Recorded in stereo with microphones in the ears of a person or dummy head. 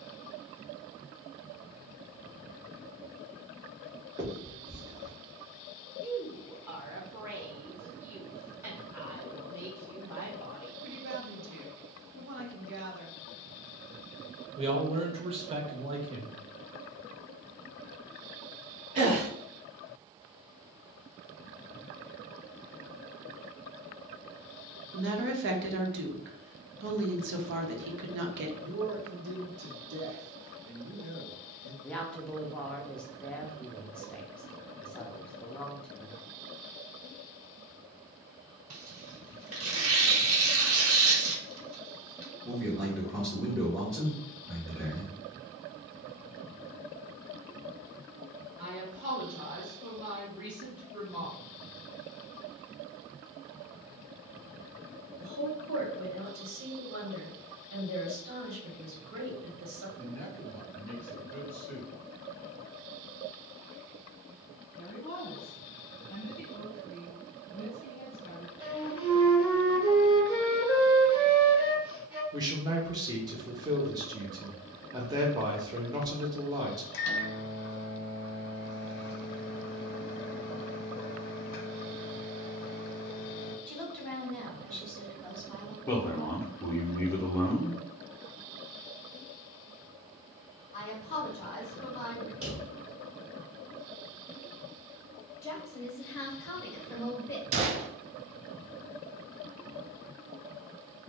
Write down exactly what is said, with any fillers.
You are afraid of youth, and I will make you my body. What do you bound me to? From what I can gather. We all learn to respect and like him. The matter affected our Duke, only insofar that he could not get... You are condemned to death, and you know. The Opte Boulevard is their healing space. The suburbs belong to them. Move your light across the window, Watson, cried the Baron. I apologize for my recent remark. The whole court went out to see the wonder, and their astonishment was great at the sight. The Neckermark makes a good suit. There he was, under the oak tree, with the head started. We shall now proceed to fulfil this duty, and thereby throw not a little light She looked around now as she stood close by him. Well, then, Aunt, will you leave it alone? I apologize for my... Jackson isn't half copying it from old Vic.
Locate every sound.
4.2 s a finger snap: 20° right (ahead or behind), 1.0 m
6.0 s a woman speaking: 10° right (ahead or behind), 0.7 m
10.8 s a woman speaking: 60° right (ahead or behind), 0.7 m
14.6 s a man speaking: 25° right (ahead or behind), 0.7 m
18.9 s a gasp: 40° right (ahead or behind), 0.6 m
24.9 s a woman speaking: 65° right (ahead or behind), 0.8 m
28.6 s a man speaking: 70° right (ahead or behind), 0.8 m
31.8 s a woman speaking: 5° left (ahead or behind), 0.5 m
38.7 s tearing paper: 75° right (ahead or behind), 0.9 m
42.5 s a man speaking: centre (ahead or behind), 1.2 m
48.6 s a woman speaking: 10° right (ahead or behind), 1.1 m
55.2 s a woman speaking: 65° right (ahead or behind), 1.1 m
60.0 s a man speaking: 10° left (ahead or behind), 1.7 m
64.8 s a woman speaking: 30° left (ahead or behind), 1.1 m
68.6 s a flute: 15° right (ahead or behind), 1.6 m
72.3 s a man speaking: 15° right (ahead or behind), 0.8 m
76.9 s a microwave: 60° left (ahead or behind), 0.7 m
83.7 s a woman speaking: 5° left (ahead or behind), 1.7 m
85.9 s a man speaking: 15° left (ahead or behind), 0.7 m
90.7 s a woman speaking: 40° left (ahead or behind), 0.7 m
92.4 s a drawer: 10° right (ahead or behind), 1.8 m
95.4 s a woman speaking: 15° left (ahead or behind), 0.9 m
97.5 s a gunshot: 40° right (ahead or behind), 0.6 m